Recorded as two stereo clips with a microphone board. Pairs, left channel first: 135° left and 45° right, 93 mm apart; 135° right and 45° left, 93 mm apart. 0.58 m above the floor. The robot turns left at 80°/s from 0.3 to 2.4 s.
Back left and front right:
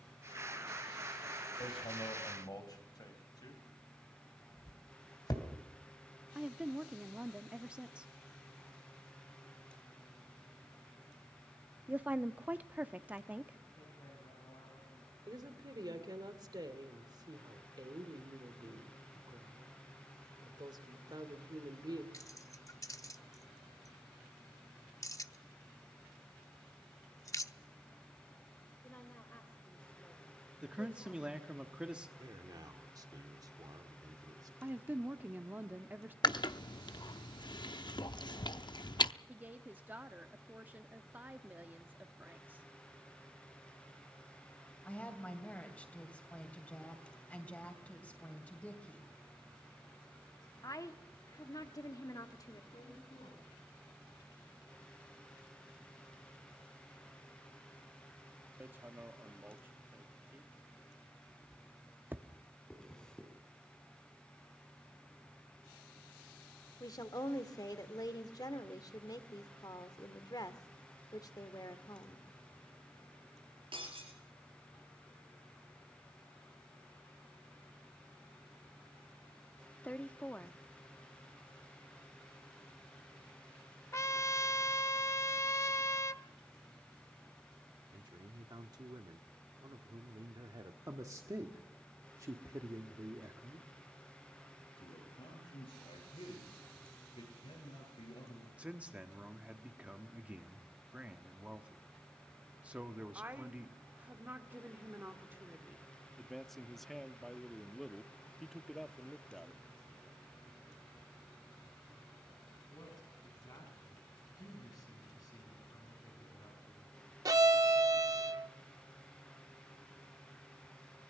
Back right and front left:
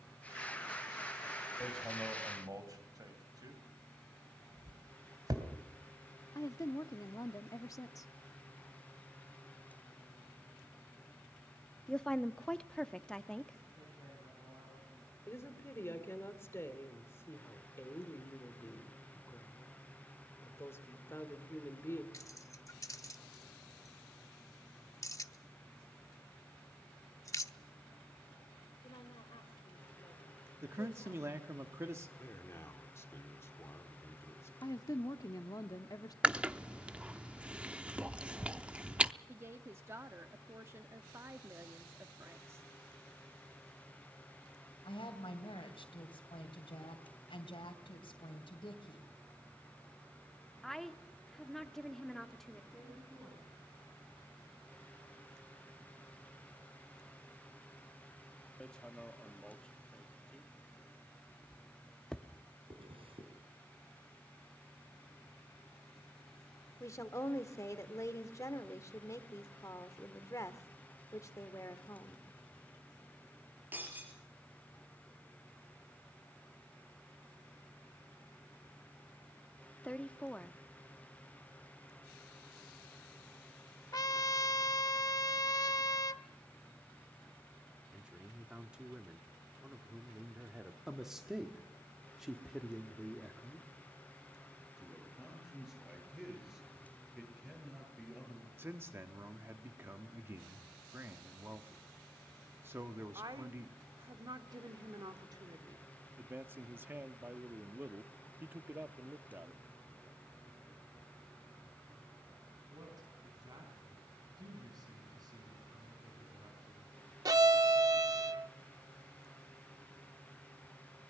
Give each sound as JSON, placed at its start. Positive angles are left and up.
{"t": 1.6, "sound": "hammering", "azimuth_deg": 155, "distance_m": 2.5}
{"t": 6.3, "sound": "a woman speaking", "azimuth_deg": -120, "distance_m": 0.7}
{"t": 11.9, "sound": "a woman speaking", "azimuth_deg": -75, "distance_m": 0.6}
{"t": 13.7, "sound": "a man speaking", "azimuth_deg": 95, "distance_m": 5.5}
{"t": 15.3, "sound": "a woman speaking", "azimuth_deg": -75, "distance_m": 2.5}
{"t": 22.1, "sound": "keys jangling", "azimuth_deg": 180, "distance_m": 0.7}
{"t": 28.8, "sound": "a woman speaking", "azimuth_deg": -165, "distance_m": 2.5}
{"t": 30.6, "sound": "a man speaking", "azimuth_deg": 20, "distance_m": 1.1}
{"t": 32.2, "sound": "a man speaking", "azimuth_deg": -80, "distance_m": 1.4}
{"t": 34.6, "sound": "a woman speaking", "azimuth_deg": -110, "distance_m": 0.8}
{"t": 36.2, "sound": "chewing", "azimuth_deg": 120, "distance_m": 0.6}
{"t": 39.3, "sound": "a woman speaking", "azimuth_deg": 10, "distance_m": 0.7}
{"t": 44.8, "sound": "a woman speaking", "azimuth_deg": -155, "distance_m": 2.5}
{"t": 50.6, "sound": "a woman speaking", "azimuth_deg": 140, "distance_m": 1.5}
{"t": 52.7, "sound": "a woman speaking", "azimuth_deg": 130, "distance_m": 5.5}
{"t": 58.6, "sound": "hammering", "azimuth_deg": -70, "distance_m": 0.9}
{"t": 62.7, "sound": "a zipper", "azimuth_deg": 55, "distance_m": 3.5}
{"t": 66.8, "sound": "a woman speaking", "azimuth_deg": 175, "distance_m": 1.4}
{"t": 73.7, "sound": "breaking glass", "azimuth_deg": -25, "distance_m": 4.0}
{"t": 79.8, "sound": "a woman speaking", "azimuth_deg": 175, "distance_m": 0.6}
{"t": 83.9, "sound": "a trumpet", "azimuth_deg": -175, "distance_m": 0.6}
{"t": 87.9, "sound": "a man speaking", "azimuth_deg": -30, "distance_m": 0.9}
{"t": 90.9, "sound": "a man speaking", "azimuth_deg": -35, "distance_m": 1.3}
{"t": 94.8, "sound": "a man speaking", "azimuth_deg": 130, "distance_m": 8.5}
{"t": 98.6, "sound": "a man speaking", "azimuth_deg": 15, "distance_m": 1.4}
{"t": 103.2, "sound": "a woman speaking", "azimuth_deg": 15, "distance_m": 1.5}
{"t": 106.2, "sound": "a man speaking", "azimuth_deg": 50, "distance_m": 0.6}
{"t": 112.7, "sound": "a man speaking", "azimuth_deg": 90, "distance_m": 5.5}
{"t": 117.2, "sound": "a violin", "azimuth_deg": 0, "distance_m": 0.5}